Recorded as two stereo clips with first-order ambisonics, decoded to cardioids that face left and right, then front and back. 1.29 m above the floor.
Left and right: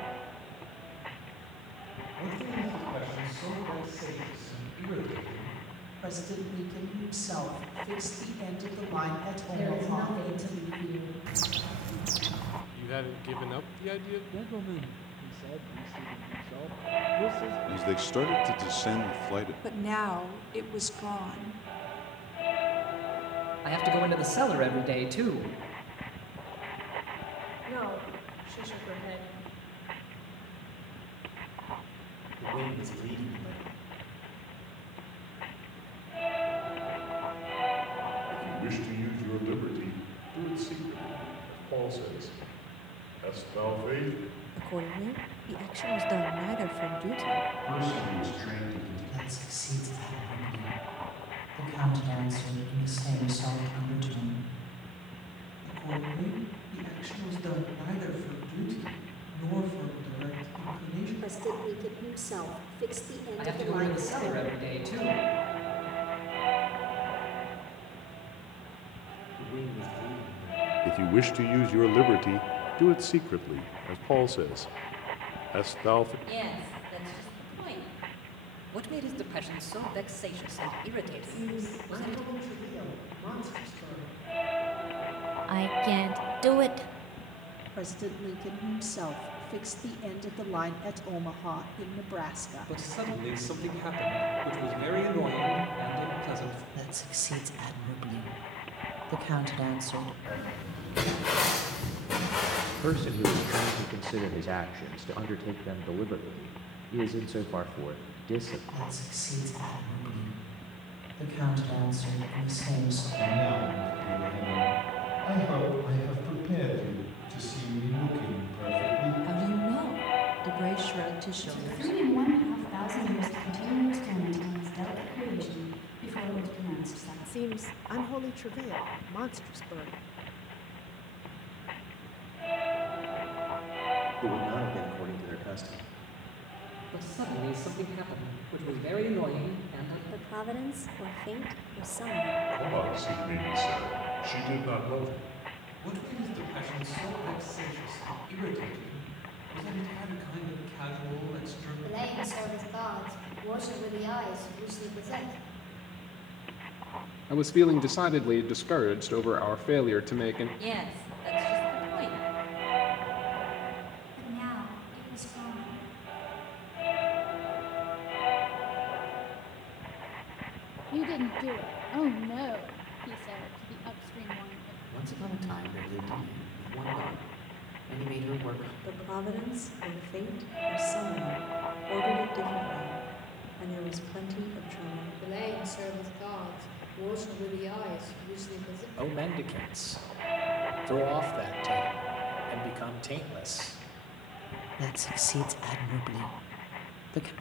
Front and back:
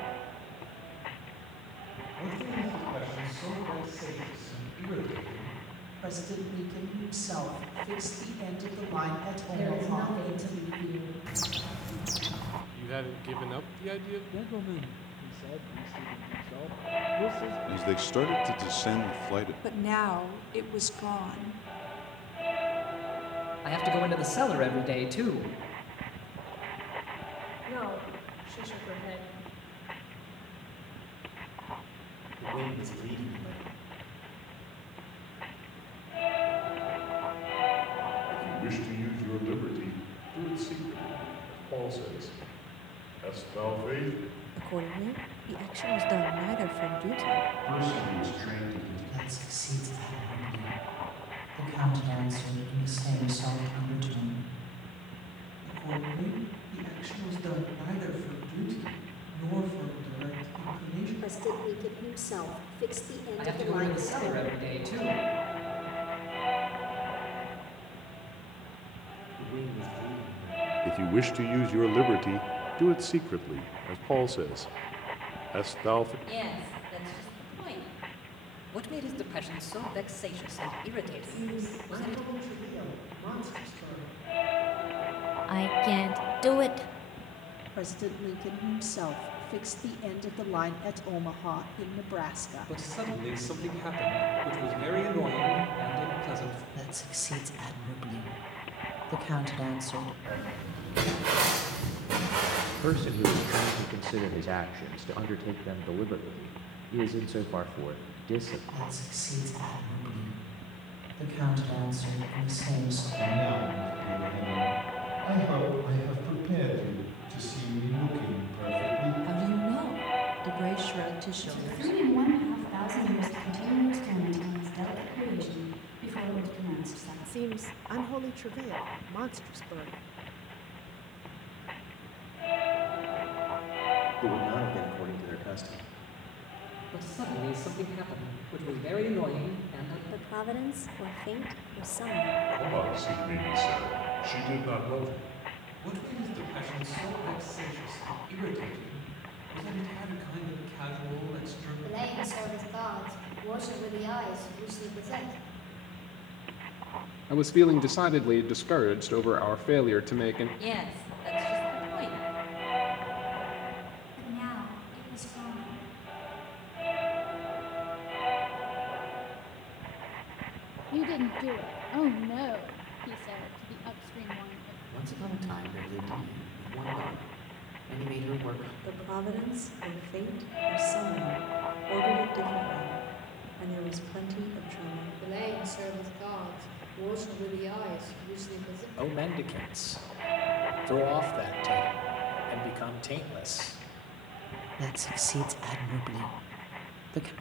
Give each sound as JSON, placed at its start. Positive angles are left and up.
{"t": 2.2, "sound": "a man speaking", "azimuth_deg": -115, "distance_m": 6.5}
{"t": 6.0, "sound": "a woman speaking", "azimuth_deg": -140, "distance_m": 6.5}
{"t": 9.5, "sound": "a woman speaking", "azimuth_deg": -145, "distance_m": 6.5}
{"t": 11.3, "sound": "a bird", "azimuth_deg": -95, "distance_m": 1.0}
{"t": 12.8, "sound": "a man speaking", "azimuth_deg": 115, "distance_m": 0.8}
{"t": 14.3, "sound": "a man speaking", "azimuth_deg": -40, "distance_m": 0.7}
{"t": 17.7, "sound": "a man speaking", "azimuth_deg": 25, "distance_m": 0.6}
{"t": 19.6, "sound": "a woman speaking", "azimuth_deg": 10, "distance_m": 0.9}
{"t": 23.6, "sound": "a man speaking", "azimuth_deg": -70, "distance_m": 2.5}
{"t": 27.7, "sound": "a woman speaking", "azimuth_deg": -105, "distance_m": 5.0}
{"t": 32.4, "sound": "a man speaking", "azimuth_deg": -140, "distance_m": 5.0}
{"t": 38.3, "sound": "a man speaking", "azimuth_deg": -85, "distance_m": 5.5}
{"t": 44.6, "sound": "a woman speaking", "azimuth_deg": -150, "distance_m": 0.8}
{"t": 47.6, "sound": "a man speaking", "azimuth_deg": 160, "distance_m": 9.5}
{"t": 49.1, "sound": "a woman speaking", "azimuth_deg": 175, "distance_m": 8.5}
{"t": 55.6, "sound": "a woman speaking", "azimuth_deg": -140, "distance_m": 8.5}
{"t": 61.2, "sound": "a woman speaking", "azimuth_deg": -40, "distance_m": 3.5}
{"t": 63.4, "sound": "a man speaking", "azimuth_deg": -155, "distance_m": 6.5}
{"t": 69.4, "sound": "a man speaking", "azimuth_deg": 160, "distance_m": 2.5}
{"t": 70.8, "sound": "a man speaking", "azimuth_deg": 100, "distance_m": 0.6}
{"t": 76.3, "sound": "a woman speaking", "azimuth_deg": -105, "distance_m": 6.0}
{"t": 78.7, "sound": "a man speaking", "azimuth_deg": -70, "distance_m": 2.5}
{"t": 81.2, "sound": "a woman speaking", "azimuth_deg": 180, "distance_m": 5.5}
{"t": 85.5, "sound": "a woman speaking", "azimuth_deg": -70, "distance_m": 0.6}
{"t": 87.8, "sound": "a woman speaking", "azimuth_deg": -10, "distance_m": 0.9}
{"t": 92.7, "sound": "a man speaking", "azimuth_deg": -115, "distance_m": 3.5}
{"t": 96.8, "sound": "a woman speaking", "azimuth_deg": -95, "distance_m": 1.6}
{"t": 100.2, "sound": "footsteps", "azimuth_deg": 165, "distance_m": 7.0}
{"t": 102.7, "sound": "a man speaking", "azimuth_deg": -150, "distance_m": 1.0}
{"t": 108.7, "sound": "a woman speaking", "azimuth_deg": -155, "distance_m": 7.5}
{"t": 113.2, "sound": "a man speaking", "azimuth_deg": 165, "distance_m": 9.5}
{"t": 119.2, "sound": "a woman speaking", "azimuth_deg": -145, "distance_m": 2.5}
{"t": 121.4, "sound": "a woman speaking", "azimuth_deg": 160, "distance_m": 7.5}
{"t": 127.2, "sound": "a woman speaking", "azimuth_deg": 155, "distance_m": 0.8}
{"t": 134.2, "sound": "a man speaking", "azimuth_deg": -40, "distance_m": 3.0}
{"t": 136.9, "sound": "a man speaking", "azimuth_deg": -70, "distance_m": 3.5}
{"t": 140.1, "sound": "a woman speaking", "azimuth_deg": 0, "distance_m": 1.1}
{"t": 142.5, "sound": "a man speaking", "azimuth_deg": -140, "distance_m": 5.0}
{"t": 145.8, "sound": "a man speaking", "azimuth_deg": -150, "distance_m": 8.0}
{"t": 151.8, "sound": "a woman speaking", "azimuth_deg": -145, "distance_m": 4.0}
{"t": 157.3, "sound": "a man speaking", "azimuth_deg": 30, "distance_m": 0.6}
{"t": 160.6, "sound": "a woman speaking", "azimuth_deg": -60, "distance_m": 3.0}
{"t": 164.2, "sound": "a woman speaking", "azimuth_deg": -75, "distance_m": 6.0}
{"t": 170.9, "sound": "a woman speaking", "azimuth_deg": 25, "distance_m": 0.5}
{"t": 174.9, "sound": "a man speaking", "azimuth_deg": -155, "distance_m": 4.5}
{"t": 178.8, "sound": "a woman speaking", "azimuth_deg": 160, "distance_m": 2.5}
{"t": 185.2, "sound": "a woman speaking", "azimuth_deg": 145, "distance_m": 4.5}
{"t": 189.0, "sound": "a man speaking", "azimuth_deg": -30, "distance_m": 2.0}
{"t": 194.8, "sound": "a woman speaking", "azimuth_deg": 120, "distance_m": 0.7}